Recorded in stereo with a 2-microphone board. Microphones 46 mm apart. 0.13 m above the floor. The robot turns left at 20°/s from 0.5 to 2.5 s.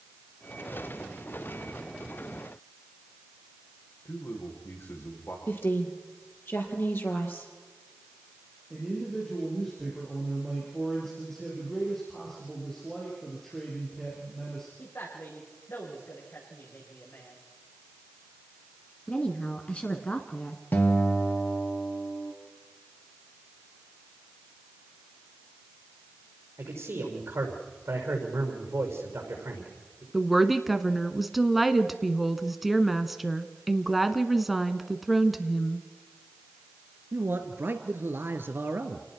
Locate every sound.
4.0 s a man speaking: 80° left, 7.5 m
5.5 s a woman speaking: 60° left (ahead or behind), 4.5 m
8.7 s a man speaking: 5° left (ahead or behind), 6 m
14.8 s a man speaking: 80° left, 9 m
19.1 s a woman speaking: 30° left (ahead or behind), 1.6 m
20.7 s a guitar: 50° left (ahead or behind), 2.5 m
26.6 s a man speaking: 75° right (ahead or behind), 6 m
30.1 s a woman speaking: 5° right (ahead or behind), 1.2 m
37.1 s a man speaking: 55° right (ahead or behind), 1.8 m